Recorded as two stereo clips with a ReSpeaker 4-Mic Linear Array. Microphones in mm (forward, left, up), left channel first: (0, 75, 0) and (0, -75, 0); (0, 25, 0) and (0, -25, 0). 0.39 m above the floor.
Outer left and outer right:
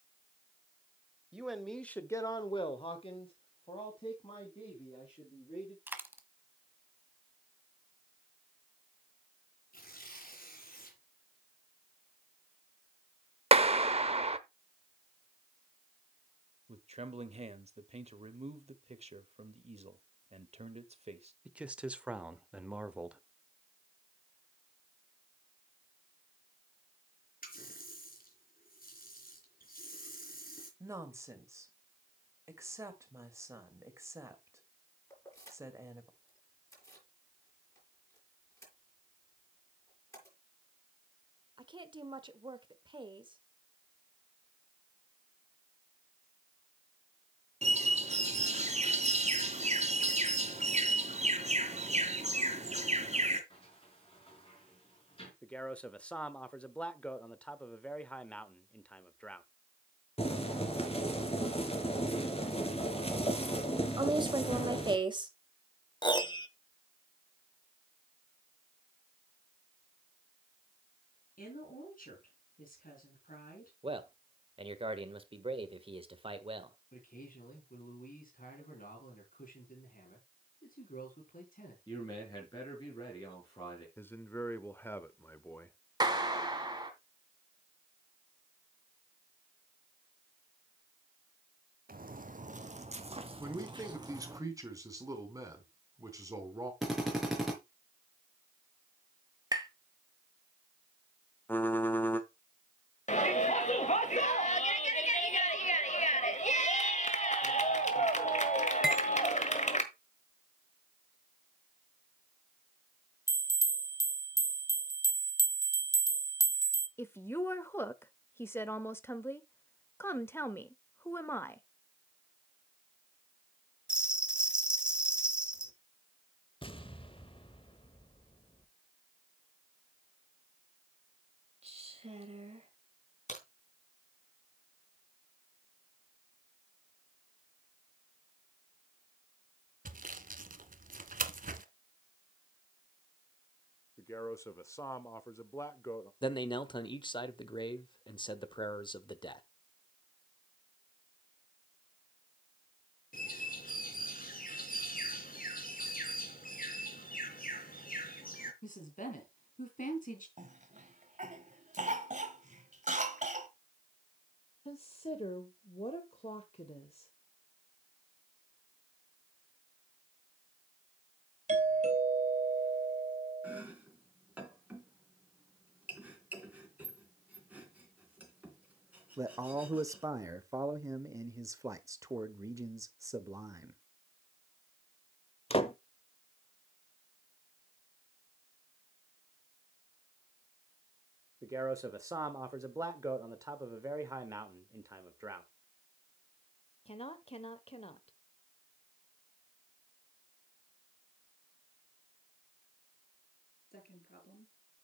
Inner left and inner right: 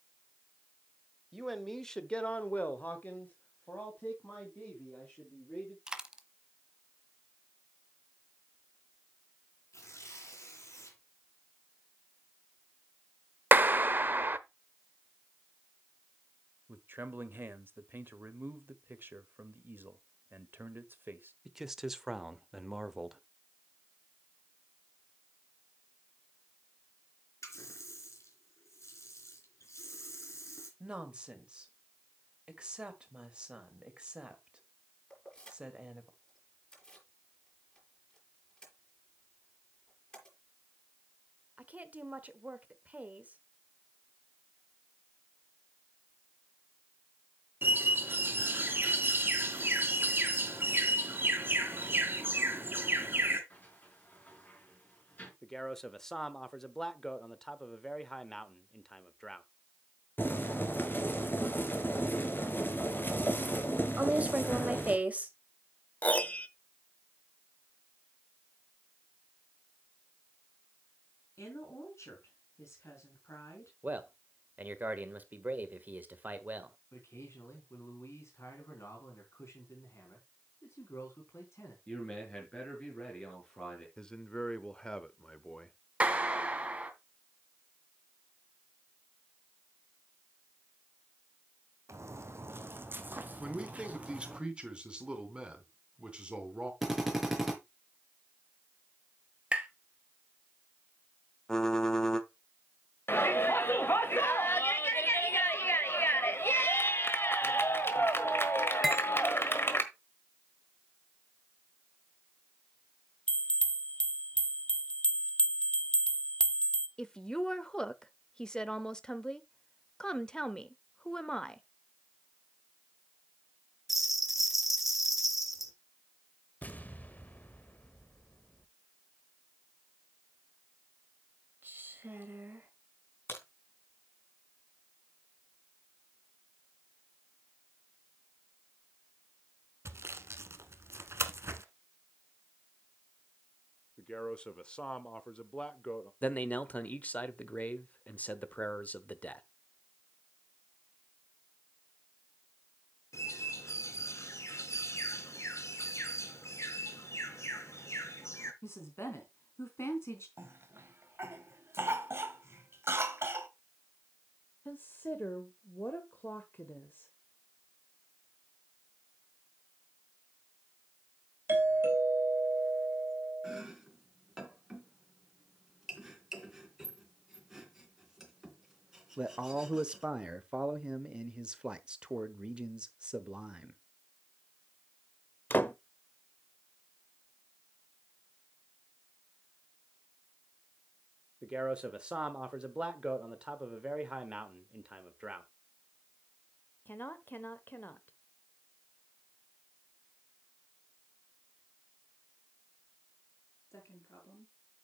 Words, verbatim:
You and me should get on well, Hawkins, for I'll take my Davy. I should be rated... With trembling hands, the painter removed the picture from the easel and turned its face. He kissed his frown and marveled. Nonsense. Accept, my son, accept, said Annabel. I can't do much at work that pays. The Garos of Assam offers a black goat on the top of a very high mountain in time of drought. I'll need a sprinkle on my face. In the orchard, his cousin cried. Well, and your guardian must be brave if he is to fight well. But occasionally, when Louise, tired of her novel and her cushions in the hammock, the two girls would play tennis. Your man had better be ready on Friday. His invariable habit, my boy. When we think of these creatures as little men, which is all wrong. If you are Hook, he said almost humbly, come tell me, who am I? Cheddar. The Garos of Assam offers a black goat. Then they knelt on each side of the grave and said the prayers of the dead. Missus Bennet, who fancied... Consider what o'clock it is. Let all who aspire follow him in his flights toward regions sublime. The Garos of Assam offers a black goat on the top of a very high mountain in time of drought. Cannot, cannot, cannot. Second problem.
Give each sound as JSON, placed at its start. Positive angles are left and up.
{"t": 1.3, "sound": "a man speaking", "side_deg": -5, "distance_m": 1.6}
{"t": 5.9, "sound": "a dropped coin", "side_deg": -15, "distance_m": 1.1}
{"t": 9.7, "sound": "tearing paper", "side_deg": 70, "distance_m": 5.0}
{"t": 13.5, "sound": "a clap", "side_deg": -40, "distance_m": 0.8}
{"t": 16.7, "sound": "a man speaking", "side_deg": -45, "distance_m": 1.2}
{"t": 21.4, "sound": "a man speaking", "side_deg": -5, "distance_m": 0.9}
{"t": 27.4, "sound": "a running tap", "side_deg": 70, "distance_m": 3.0}
{"t": 30.8, "sound": "a woman speaking", "side_deg": -20, "distance_m": 2.0}
{"t": 35.1, "sound": "keys jangling", "side_deg": 20, "distance_m": 6.0}
{"t": 41.6, "sound": "a woman speaking", "side_deg": -30, "distance_m": 1.2}
{"t": 47.6, "sound": "a bird", "side_deg": -45, "distance_m": 2.5}
{"t": 53.5, "sound": "a sliding door", "side_deg": 35, "distance_m": 5.0}
{"t": 55.4, "sound": "a man speaking", "side_deg": 10, "distance_m": 0.9}
{"t": 60.2, "sound": "boiling", "side_deg": 40, "distance_m": 2.5}
{"t": 64.0, "sound": "a woman speaking", "side_deg": -30, "distance_m": 1.9}
{"t": 66.0, "sound": "a piano", "side_deg": 30, "distance_m": 0.8}
{"t": 71.4, "sound": "a woman speaking", "side_deg": 65, "distance_m": 5.0}
{"t": 73.8, "sound": "a man speaking", "side_deg": -35, "distance_m": 1.5}
{"t": 76.9, "sound": "a man speaking", "side_deg": 60, "distance_m": 4.0}
{"t": 81.9, "sound": "a man speaking", "side_deg": 25, "distance_m": 4.5}
{"t": 84.0, "sound": "a man speaking", "side_deg": 15, "distance_m": 0.9}
{"t": 86.0, "sound": "a clap", "side_deg": -25, "distance_m": 2.0}
{"t": 91.9, "sound": "footsteps", "side_deg": -70, "distance_m": 1.3}
{"t": 93.4, "sound": "a man speaking", "side_deg": -20, "distance_m": 3.0}
{"t": 96.8, "sound": "a drill", "side_deg": 0, "distance_m": 4.0}
{"t": 99.5, "sound": "tapping", "side_deg": -25, "distance_m": 1.7}
{"t": 101.5, "sound": "typing on a keyboard", "side_deg": 10, "distance_m": 1.3}
{"t": 103.1, "sound": "a shout", "side_deg": 50, "distance_m": 1.3}
{"t": 108.8, "sound": "cutlery clinking", "side_deg": -5, "distance_m": 1.2}
{"t": 113.3, "sound": "a bell", "side_deg": 20, "distance_m": 0.9}
{"t": 117.0, "sound": "a woman speaking", "side_deg": 15, "distance_m": 0.9}
{"t": 123.9, "sound": "a bell", "side_deg": -5, "distance_m": 1.4}
{"t": 126.6, "sound": "an explosion", "side_deg": 35, "distance_m": 0.9}
{"t": 131.6, "sound": "a woman speaking", "side_deg": -40, "distance_m": 2.0}
{"t": 133.3, "sound": "a crack", "side_deg": 50, "distance_m": 4.0}
{"t": 139.8, "sound": "sawing", "side_deg": -60, "distance_m": 1.1}
{"t": 144.0, "sound": "a man speaking", "side_deg": 20, "distance_m": 0.8}
{"t": 146.2, "sound": "a man speaking", "side_deg": 30, "distance_m": 0.9}
{"t": 153.1, "sound": "a bird", "side_deg": 65, "distance_m": 2.0}
{"t": 158.6, "sound": "a woman speaking", "side_deg": 55, "distance_m": 3.0}
{"t": 160.4, "sound": "a cough", "side_deg": -50, "distance_m": 2.0}
{"t": 164.7, "sound": "a woman speaking", "side_deg": 40, "distance_m": 1.3}
{"t": 171.5, "sound": "a doorbell", "side_deg": -50, "distance_m": 3.0}
{"t": 173.4, "sound": "chopping", "side_deg": -10, "distance_m": 3.0}
{"t": 179.2, "sound": "a man speaking", "side_deg": -20, "distance_m": 1.0}
{"t": 185.5, "sound": "a door slam", "side_deg": 40, "distance_m": 0.9}
{"t": 191.4, "sound": "a man speaking", "side_deg": -20, "distance_m": 1.0}
{"t": 196.8, "sound": "a woman speaking", "side_deg": 40, "distance_m": 1.3}
{"t": 203.7, "sound": "a woman speaking", "side_deg": 80, "distance_m": 6.0}